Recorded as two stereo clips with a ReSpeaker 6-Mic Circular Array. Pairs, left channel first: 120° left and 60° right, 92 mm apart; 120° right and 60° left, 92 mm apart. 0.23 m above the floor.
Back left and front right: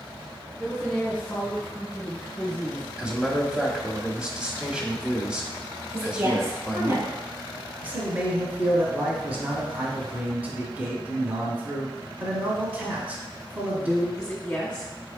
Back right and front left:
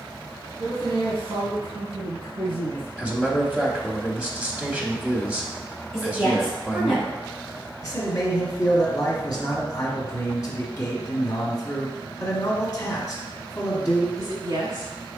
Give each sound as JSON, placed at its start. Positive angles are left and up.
{"t": 0.6, "sound": "a man speaking", "azimuth_deg": 50, "distance_m": 1.8}
{"t": 3.0, "sound": "a man speaking", "azimuth_deg": 5, "distance_m": 1.0}
{"t": 5.9, "sound": "a woman speaking", "azimuth_deg": -25, "distance_m": 1.7}
{"t": 7.8, "sound": "a man speaking", "azimuth_deg": -110, "distance_m": 1.2}
{"t": 14.2, "sound": "a woman speaking", "azimuth_deg": 50, "distance_m": 2.0}